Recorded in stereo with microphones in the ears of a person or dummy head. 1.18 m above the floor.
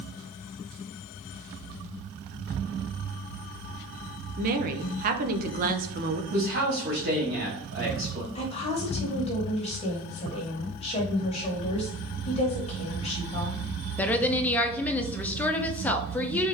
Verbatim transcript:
Mary, happening to glance from a... Whose house we're staying at, I explained. I positively don't understand, said Anna, shrugging her shoulders. He doesn't care, she thought. Better than any argument is the restorative itself. For you to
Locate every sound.
4.4 s a woman speaking: 40° right (ahead or behind), 0.7 m
6.3 s a man speaking: 60° right (ahead or behind), 1.9 m
8.3 s a woman speaking: 30° left (ahead or behind), 1.2 m
14.0 s a woman speaking: 10° left (ahead or behind), 0.7 m